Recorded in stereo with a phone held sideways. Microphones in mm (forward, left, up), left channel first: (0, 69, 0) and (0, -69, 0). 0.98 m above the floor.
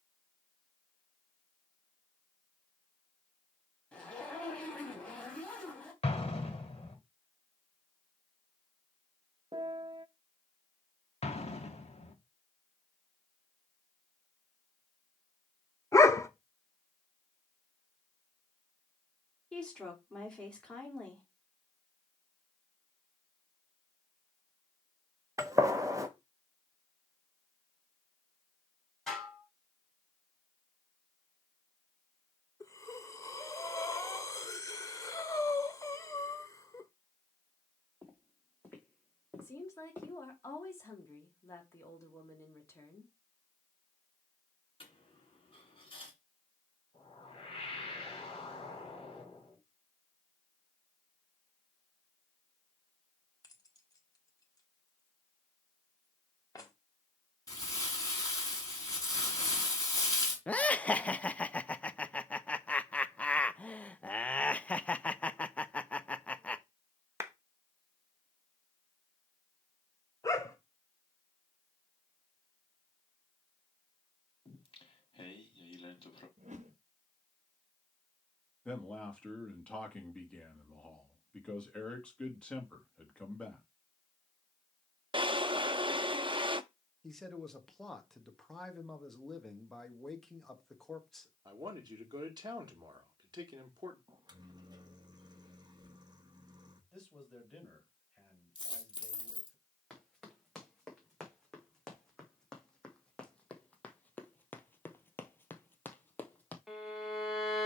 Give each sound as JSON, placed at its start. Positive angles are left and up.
{"t": 3.9, "sound": "a zipper", "side_deg": 10, "distance_m": 3.0}
{"t": 6.0, "sound": "an explosion", "side_deg": 45, "distance_m": 1.9}
{"t": 9.5, "sound": "a piano", "side_deg": -40, "distance_m": 0.5}
{"t": 11.2, "sound": "an explosion", "side_deg": 50, "distance_m": 1.1}
{"t": 15.9, "sound": "a dog barking", "side_deg": 20, "distance_m": 0.7}
{"t": 19.5, "sound": "a woman speaking", "side_deg": 10, "distance_m": 3.0}
{"t": 25.4, "sound": "a gunshot", "side_deg": -25, "distance_m": 1.0}
{"t": 29.1, "sound": "dishes clattering", "side_deg": 5, "distance_m": 3.0}
{"t": 32.6, "sound": "breathing", "side_deg": 25, "distance_m": 0.7}
{"t": 38.0, "sound": "footsteps", "side_deg": 15, "distance_m": 4.0}
{"t": 39.4, "sound": "a woman speaking", "side_deg": 20, "distance_m": 2.5}
{"t": 44.8, "sound": "a dropped coin", "side_deg": 40, "distance_m": 2.0}
{"t": 46.9, "sound": "a whoosh", "side_deg": 45, "distance_m": 3.5}
{"t": 53.4, "sound": "keys jangling", "side_deg": 25, "distance_m": 1.4}
{"t": 57.5, "sound": "crumpling", "side_deg": 25, "distance_m": 4.0}
{"t": 60.5, "sound": "laughter", "side_deg": 10, "distance_m": 0.6}
{"t": 67.2, "sound": "a clap", "side_deg": -20, "distance_m": 0.9}
{"t": 70.2, "sound": "a dog barking", "side_deg": 25, "distance_m": 1.2}
{"t": 74.5, "sound": "singing", "side_deg": 35, "distance_m": 1.8}
{"t": 76.4, "sound": "a whoosh", "side_deg": -60, "distance_m": 1.1}
{"t": 78.7, "sound": "a man speaking", "side_deg": 10, "distance_m": 1.8}
{"t": 85.1, "sound": "a drawer", "side_deg": -35, "distance_m": 0.5}
{"t": 87.0, "sound": "a man speaking", "side_deg": 0, "distance_m": 1.5}
{"t": 91.5, "sound": "a man speaking", "side_deg": -30, "distance_m": 1.8}
{"t": 94.1, "sound": "a microwave", "side_deg": -30, "distance_m": 1.0}
{"t": 96.9, "sound": "a man speaking", "side_deg": 5, "distance_m": 4.0}
{"t": 98.5, "sound": "a dropped coin", "side_deg": 35, "distance_m": 2.5}
{"t": 99.9, "sound": "running footsteps", "side_deg": 5, "distance_m": 4.0}
{"t": 106.7, "sound": "a violin", "side_deg": -5, "distance_m": 1.5}